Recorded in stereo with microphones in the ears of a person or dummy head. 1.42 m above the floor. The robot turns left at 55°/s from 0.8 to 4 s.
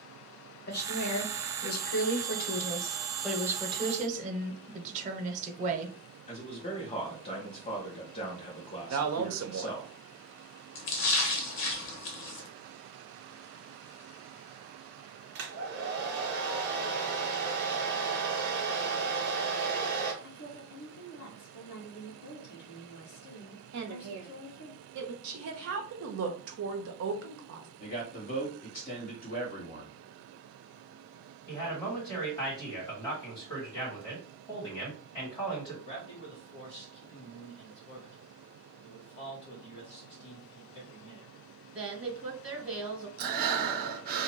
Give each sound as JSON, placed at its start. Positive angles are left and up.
{"t": 0.7, "sound": "a woman speaking", "azimuth_deg": 130, "distance_m": 0.8}
{"t": 6.3, "sound": "a man speaking", "side_deg": 30, "distance_m": 1.1}
{"t": 8.9, "sound": "a man speaking", "side_deg": -70, "distance_m": 0.7}
{"t": 10.8, "sound": "a splash", "side_deg": 60, "distance_m": 0.8}
{"t": 15.3, "sound": "a hair dryer", "side_deg": -45, "distance_m": 0.8}
{"t": 20.2, "sound": "a woman speaking", "side_deg": 65, "distance_m": 1.1}
{"t": 23.7, "sound": "a woman speaking", "side_deg": -65, "distance_m": 0.5}
{"t": 25.2, "sound": "a woman speaking", "side_deg": -60, "distance_m": 0.8}
{"t": 27.8, "sound": "a man speaking", "side_deg": 35, "distance_m": 1.7}
{"t": 31.5, "sound": "a man speaking", "side_deg": 25, "distance_m": 2.0}
{"t": 35.9, "sound": "a man speaking", "side_deg": 30, "distance_m": 1.7}
{"t": 41.8, "sound": "a woman speaking", "side_deg": -25, "distance_m": 0.8}
{"t": 43.2, "sound": "breathing", "side_deg": -50, "distance_m": 0.7}